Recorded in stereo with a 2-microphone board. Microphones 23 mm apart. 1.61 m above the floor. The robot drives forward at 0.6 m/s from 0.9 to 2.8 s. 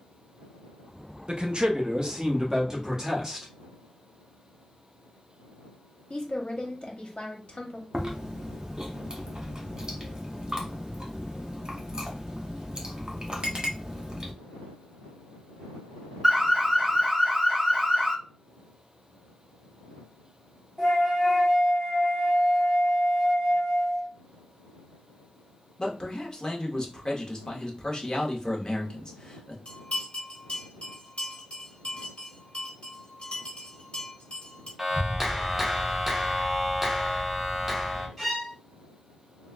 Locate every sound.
1.3 s a man speaking: 45° right (ahead or behind), 0.6 m; by 3.5 s 25° right (ahead or behind), 1.1 m
6.1 s a woman speaking: 60° left (ahead or behind), 0.9 m
7.9 s chewing: 35° right (ahead or behind), 0.6 m
13.4 s a clink: 45° right (ahead or behind), 0.7 m
16.2 s an alarm: 30° right (ahead or behind), 1.9 m
20.8 s a flute: 25° right (ahead or behind), 2 m
25.8 s a man speaking: 35° left (ahead or behind), 0.9 m
29.6 s a bell: 55° left (ahead or behind), 1.5 m
34.8 s a clap: 15° right (ahead or behind), 0.8 m
38.2 s a violin: 5° right (ahead or behind), 1.6 m